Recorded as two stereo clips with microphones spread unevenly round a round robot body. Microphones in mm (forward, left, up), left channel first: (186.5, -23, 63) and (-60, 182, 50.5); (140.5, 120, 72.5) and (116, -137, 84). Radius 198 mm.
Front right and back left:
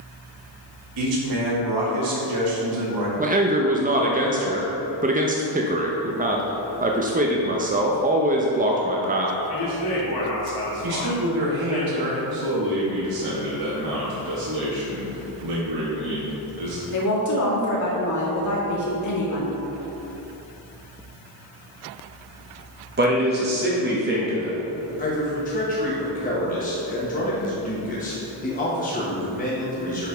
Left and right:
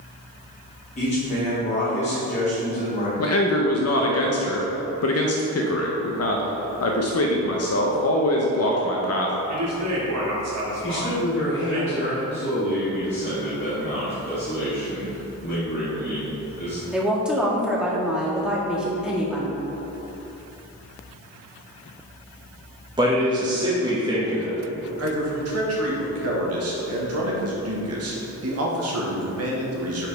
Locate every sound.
1.0 s a man speaking: 150° left, 2.5 m
3.2 s a man speaking: 75° left, 0.8 m
9.5 s a man speaking: 75° right, 2 m
10.8 s a man speaking: 135° left, 1.9 m
12.3 s a man speaking: 140° left, 1.3 m
16.9 s a woman speaking: 10° right, 2 m
23.0 s a man speaking: 170° right, 1.4 m
25.0 s a man speaking: 105° right, 1.4 m